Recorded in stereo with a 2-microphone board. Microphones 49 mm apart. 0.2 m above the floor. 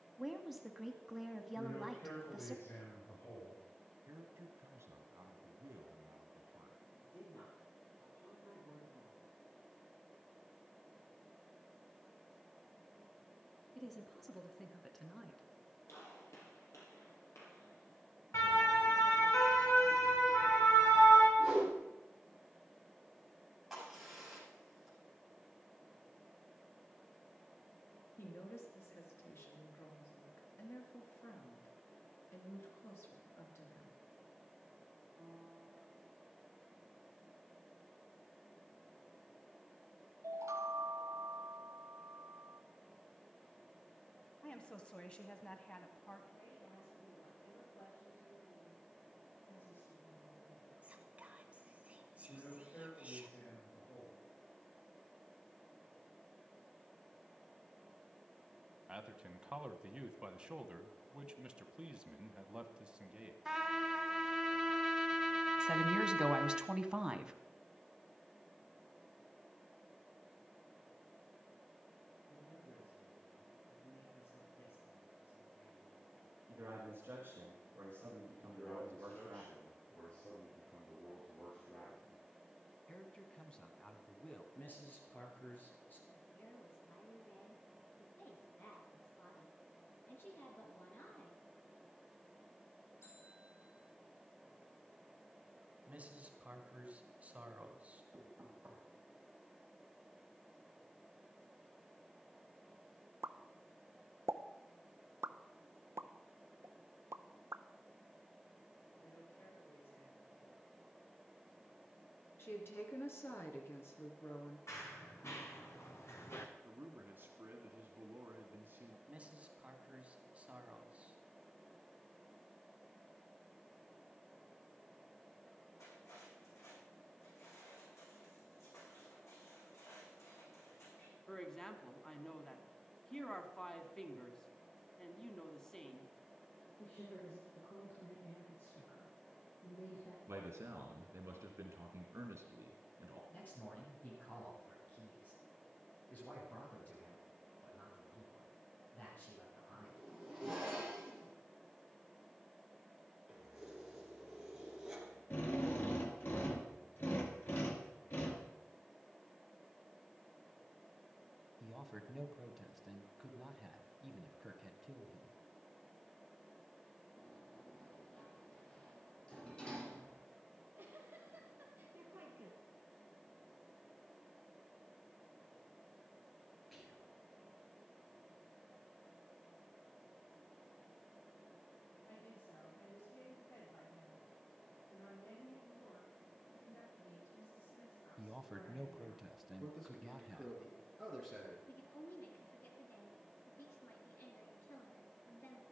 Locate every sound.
0.2 s a woman speaking: centre (ahead or behind), 1.2 m
1.6 s a man speaking: 60° left (ahead or behind), 6 m
4.1 s a man speaking: 60° right (ahead or behind), 2.5 m
6.9 s a woman speaking: 35° left (ahead or behind), 6 m
13.8 s a woman speaking: 5° left (ahead or behind), 1.7 m
15.9 s a gunshot: 70° left (ahead or behind), 5 m
18.3 s a siren: 70° left (ahead or behind), 3 m
21.4 s a whoosh: 10° right (ahead or behind), 8 m
23.7 s a crack: 5° right (ahead or behind), 9.5 m
28.2 s a woman speaking: 60° left (ahead or behind), 3 m
35.2 s a piano: 35° right (ahead or behind), 4 m
40.2 s a chime: 85° right, 0.9 m
44.4 s a woman speaking: 20° left (ahead or behind), 1.0 m
46.3 s a woman speaking: 75° left (ahead or behind), 9 m
49.4 s a woman speaking: 60° left (ahead or behind), 6 m
50.8 s whispering: 25° right (ahead or behind), 1.1 m
52.3 s a man speaking: 70° left (ahead or behind), 5 m
58.9 s a man speaking: 20° right (ahead or behind), 1.0 m
63.5 s a trumpet: 5° right (ahead or behind), 1.7 m
65.6 s a woman speaking: 15° right (ahead or behind), 1.1 m
72.3 s a man speaking: 45° left (ahead or behind), 5.5 m
76.5 s a man speaking: 45° right (ahead or behind), 2.5 m
78.5 s a man speaking: 25° left (ahead or behind), 3 m
82.9 s a man speaking: 20° left (ahead or behind), 1.5 m
84.5 s a man speaking: 40° left (ahead or behind), 3.5 m
86.1 s a woman speaking: 45° left (ahead or behind), 3.5 m
93.0 s a bell: 65° left (ahead or behind), 5.5 m
95.9 s a man speaking: 30° right (ahead or behind), 1.8 m
98.1 s knocking: 30° right (ahead or behind), 6 m
103.2 s a pop: 75° right (ahead or behind), 0.6 m
109.0 s a man speaking: 70° left (ahead or behind), 7.5 m
112.4 s a woman speaking: 55° left (ahead or behind), 2.5 m
114.7 s running footsteps: 70° left (ahead or behind), 4.5 m; by 116.5 s 55° left (ahead or behind), 1.9 m
116.6 s a man speaking: 45° right (ahead or behind), 1.5 m
119.1 s a man speaking: 25° right (ahead or behind), 1.6 m
125.8 s cutlery clinking: 85° left, 8 m
131.3 s a man speaking: 10° left (ahead or behind), 1.4 m
136.8 s a woman speaking: 40° left (ahead or behind), 4 m
140.3 s a man speaking: 65° right (ahead or behind), 3.5 m
143.3 s a man speaking: 35° left (ahead or behind), 7.5 m
149.7 s a zipper: centre (ahead or behind), 5.5 m
153.3 s keys jangling: 10° right (ahead or behind), 3.5 m
155.3 s a drill: 50° left (ahead or behind), 2 m
161.6 s a man speaking: centre (ahead or behind), 1.4 m
167.2 s a sliding door: 20° left (ahead or behind), 3.5 m
170.5 s a giggle: 40° right (ahead or behind), 4 m
176.7 s whispering: centre (ahead or behind), 3.5 m
182.1 s a woman speaking: 70° left (ahead or behind), 6.5 m
188.2 s a man speaking: 5° right (ahead or behind), 1.0 m
189.6 s a man speaking: 5° left (ahead or behind), 5 m
191.7 s a woman speaking: 55° left (ahead or behind), 3.5 m